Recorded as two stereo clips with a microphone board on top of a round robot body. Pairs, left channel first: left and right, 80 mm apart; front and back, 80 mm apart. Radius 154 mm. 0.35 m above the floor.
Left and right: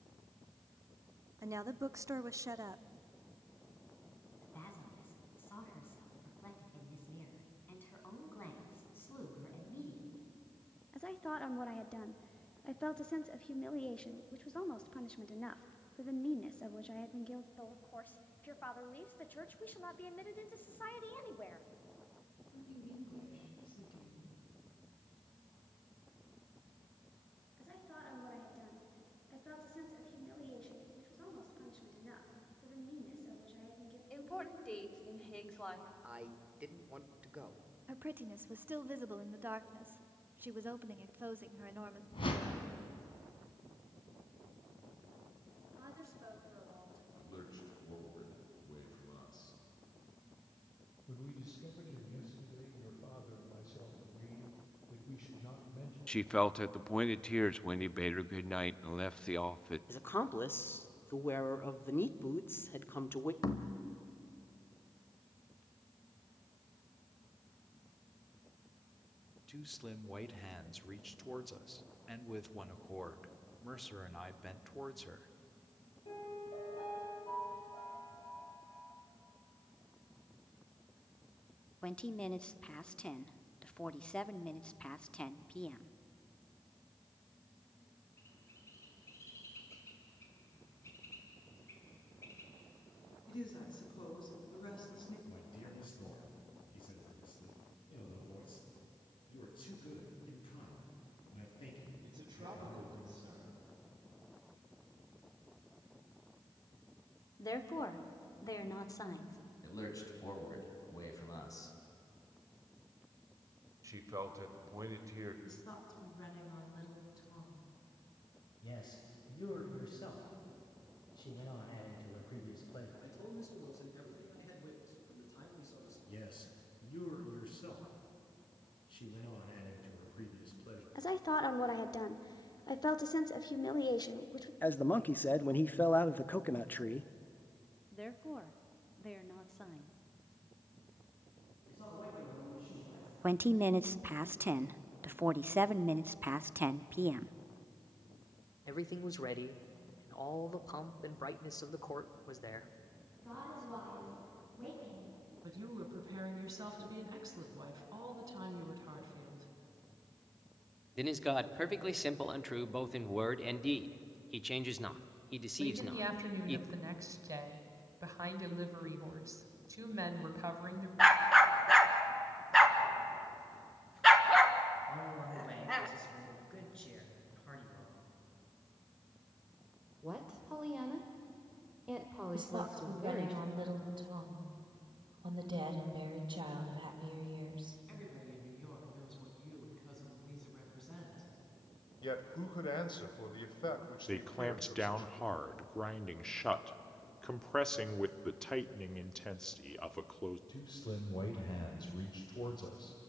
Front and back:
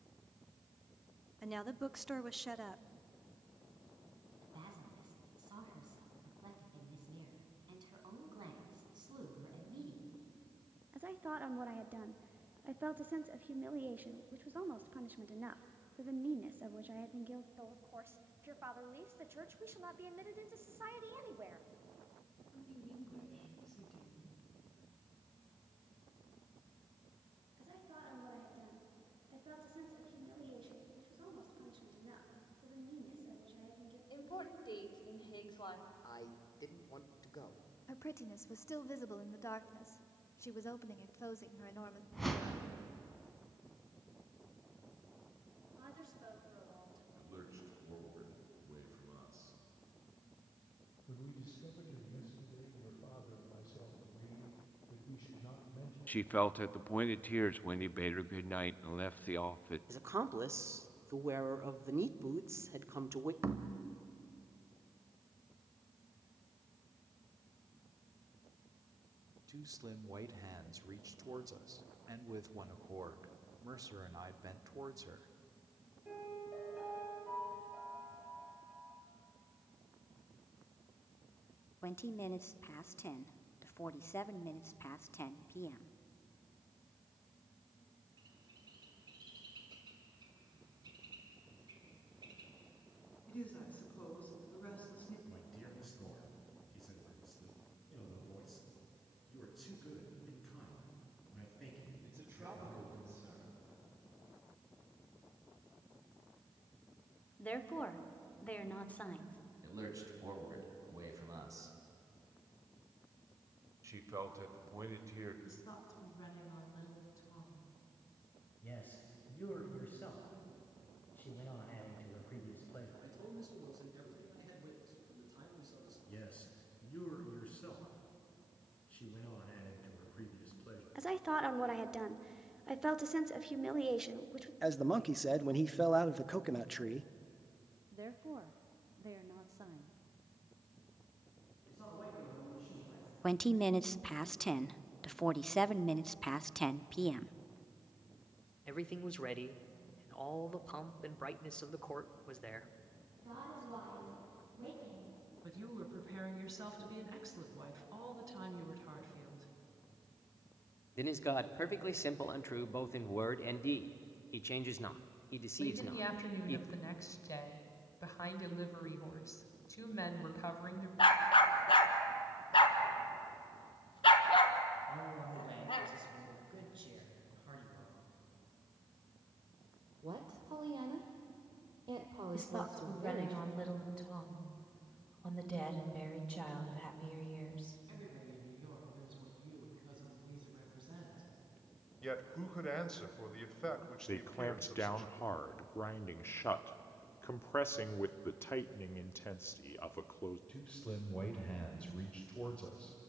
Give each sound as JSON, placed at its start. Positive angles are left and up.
{"t": 1.4, "sound": "a woman speaking", "azimuth_deg": -90, "distance_m": 0.9}
{"t": 4.4, "sound": "a woman speaking", "azimuth_deg": 155, "distance_m": 4.5}
{"t": 10.9, "sound": "a woman speaking", "azimuth_deg": 155, "distance_m": 1.2}
{"t": 17.6, "sound": "a woman speaking", "azimuth_deg": 145, "distance_m": 1.7}
{"t": 22.5, "sound": "a woman speaking", "azimuth_deg": 85, "distance_m": 6.5}
{"t": 27.6, "sound": "a woman speaking", "azimuth_deg": 170, "distance_m": 6.0}
{"t": 34.1, "sound": "a woman speaking", "azimuth_deg": 15, "distance_m": 3.0}
{"t": 36.0, "sound": "a man speaking", "azimuth_deg": -20, "distance_m": 2.0}
{"t": 37.9, "sound": "a woman speaking", "azimuth_deg": -35, "distance_m": 1.3}
{"t": 42.1, "sound": "a whoosh", "azimuth_deg": 90, "distance_m": 3.0}
{"t": 45.8, "sound": "a woman speaking", "azimuth_deg": -140, "distance_m": 5.5}
{"t": 47.2, "sound": "a man speaking", "azimuth_deg": 125, "distance_m": 5.0}
{"t": 51.1, "sound": "a man speaking", "azimuth_deg": 50, "distance_m": 3.5}
{"t": 56.1, "sound": "a man speaking", "azimuth_deg": 30, "distance_m": 0.8}
{"t": 59.9, "sound": "a woman speaking", "azimuth_deg": 140, "distance_m": 1.2}
{"t": 63.4, "sound": "knocking", "azimuth_deg": 125, "distance_m": 1.3}
{"t": 69.5, "sound": "a man speaking", "azimuth_deg": 180, "distance_m": 1.5}
{"t": 76.0, "sound": "a piano", "azimuth_deg": 105, "distance_m": 8.5}
{"t": 81.8, "sound": "a woman speaking", "azimuth_deg": 20, "distance_m": 1.1}
{"t": 88.2, "sound": "a bird", "azimuth_deg": 150, "distance_m": 4.0}
{"t": 93.3, "sound": "a woman speaking", "azimuth_deg": 70, "distance_m": 6.5}
{"t": 95.3, "sound": "a man speaking", "azimuth_deg": 90, "distance_m": 8.5}
{"t": 102.0, "sound": "a man speaking", "azimuth_deg": -120, "distance_m": 7.0}
{"t": 107.4, "sound": "a woman speaking", "azimuth_deg": 70, "distance_m": 2.0}
{"t": 109.6, "sound": "a man speaking", "azimuth_deg": 135, "distance_m": 4.5}
{"t": 113.8, "sound": "a man speaking", "azimuth_deg": -135, "distance_m": 2.5}
{"t": 115.5, "sound": "a woman speaking", "azimuth_deg": 50, "distance_m": 6.5}
{"t": 118.6, "sound": "a man speaking", "azimuth_deg": 70, "distance_m": 3.5}
{"t": 123.0, "sound": "a man speaking", "azimuth_deg": 140, "distance_m": 6.0}
{"t": 126.1, "sound": "a man speaking", "azimuth_deg": 75, "distance_m": 5.0}
{"t": 130.9, "sound": "a woman speaking", "azimuth_deg": 100, "distance_m": 1.4}
{"t": 134.6, "sound": "a man speaking", "azimuth_deg": 90, "distance_m": 0.9}
{"t": 137.9, "sound": "a woman speaking", "azimuth_deg": 175, "distance_m": 1.1}
{"t": 141.7, "sound": "a man speaking", "azimuth_deg": 85, "distance_m": 8.0}
{"t": 143.2, "sound": "a woman speaking", "azimuth_deg": -80, "distance_m": 0.8}
{"t": 148.7, "sound": "a man speaking", "azimuth_deg": 75, "distance_m": 1.4}
{"t": 153.2, "sound": "a woman speaking", "azimuth_deg": 175, "distance_m": 6.5}
{"t": 155.4, "sound": "a woman speaking", "azimuth_deg": -135, "distance_m": 5.0}
{"t": 161.0, "sound": "a man speaking", "azimuth_deg": -5, "distance_m": 1.3}
{"t": 165.6, "sound": "a woman speaking", "azimuth_deg": -45, "distance_m": 2.5}
{"t": 171.0, "sound": "a dog barking", "azimuth_deg": 0, "distance_m": 1.8}
{"t": 174.9, "sound": "a man speaking", "azimuth_deg": 170, "distance_m": 6.0}
{"t": 180.0, "sound": "a woman speaking", "azimuth_deg": -170, "distance_m": 1.8}
{"t": 182.3, "sound": "a woman speaking", "azimuth_deg": -95, "distance_m": 2.5}
{"t": 187.9, "sound": "a woman speaking", "azimuth_deg": 175, "distance_m": 5.5}
{"t": 192.0, "sound": "a man speaking", "azimuth_deg": 85, "distance_m": 2.0}
{"t": 194.1, "sound": "a man speaking", "azimuth_deg": 15, "distance_m": 1.1}
{"t": 200.5, "sound": "a man speaking", "azimuth_deg": 75, "distance_m": 2.5}